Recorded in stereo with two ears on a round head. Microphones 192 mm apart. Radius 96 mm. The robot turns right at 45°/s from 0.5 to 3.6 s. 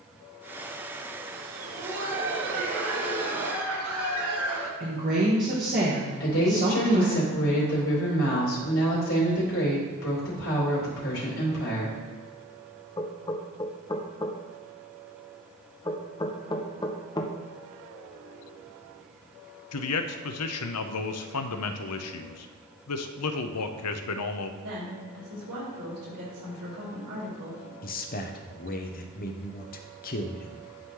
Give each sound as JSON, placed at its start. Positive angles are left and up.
{"t": 1.6, "sound": "laughter", "azimuth_deg": -160, "distance_m": 1.7}
{"t": 4.8, "sound": "a woman speaking", "side_deg": -40, "distance_m": 1.2}
{"t": 6.2, "sound": "a woman speaking", "side_deg": 70, "distance_m": 3.0}
{"t": 13.0, "sound": "knocking", "side_deg": 20, "distance_m": 0.6}
{"t": 19.7, "sound": "a man speaking", "side_deg": 85, "distance_m": 0.6}
{"t": 24.6, "sound": "a woman speaking", "side_deg": -85, "distance_m": 3.0}
{"t": 27.8, "sound": "a man speaking", "side_deg": 40, "distance_m": 0.7}